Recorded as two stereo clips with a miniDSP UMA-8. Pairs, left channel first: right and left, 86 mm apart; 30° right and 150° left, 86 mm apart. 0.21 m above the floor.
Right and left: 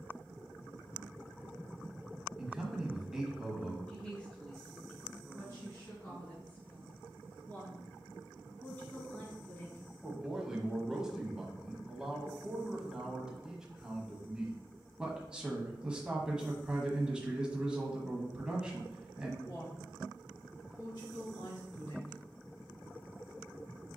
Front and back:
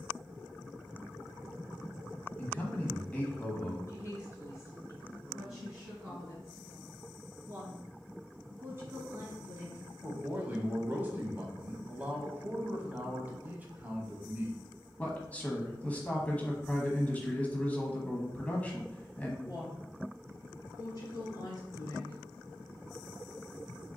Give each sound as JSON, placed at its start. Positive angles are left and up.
{"t": 2.4, "sound": "a man speaking", "azimuth_deg": 20, "distance_m": 1.2}
{"t": 3.9, "sound": "a woman speaking", "azimuth_deg": -20, "distance_m": 1.8}
{"t": 5.3, "sound": "a woman speaking", "azimuth_deg": -130, "distance_m": 1.9}
{"t": 7.5, "sound": "a woman speaking", "azimuth_deg": -155, "distance_m": 1.8}
{"t": 10.0, "sound": "a man speaking", "azimuth_deg": 155, "distance_m": 1.0}
{"t": 15.0, "sound": "a man speaking", "azimuth_deg": 25, "distance_m": 1.1}
{"t": 19.4, "sound": "a woman speaking", "azimuth_deg": -70, "distance_m": 2.5}